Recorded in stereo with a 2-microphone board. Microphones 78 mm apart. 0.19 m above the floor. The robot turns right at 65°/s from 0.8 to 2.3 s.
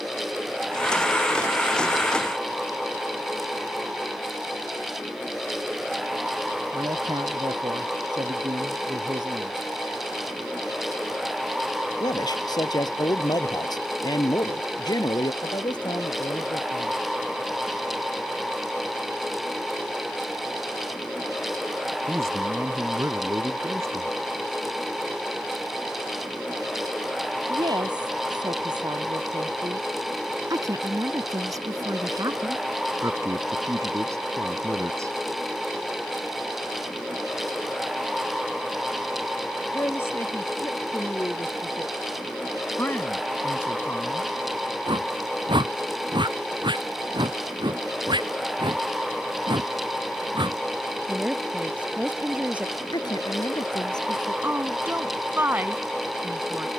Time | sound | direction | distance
6.7 | a man speaking | 65° right (ahead or behind) | ?
12.0 | a man speaking | 60° left (ahead or behind) | ?
15.4 | a man speaking | 70° left (ahead or behind) | ?
22.1 | a man speaking | 40° right (ahead or behind) | ?
27.5 | a woman speaking | 65° right (ahead or behind) | ?
30.5 | a woman speaking | 50° right (ahead or behind) | ?
33.0 | a man speaking | 45° right (ahead or behind) | ?
39.7 | a woman speaking | 35° left (ahead or behind) | ?
42.8 | a man speaking | 30° left (ahead or behind) | ?
44.9 | a whoosh | 80° right | ?
51.1 | a woman speaking | 15° right (ahead or behind) | ?
52.9 | a woman speaking | 65° left (ahead or behind) | ?
54.4 | a woman speaking | 30° right (ahead or behind) | ?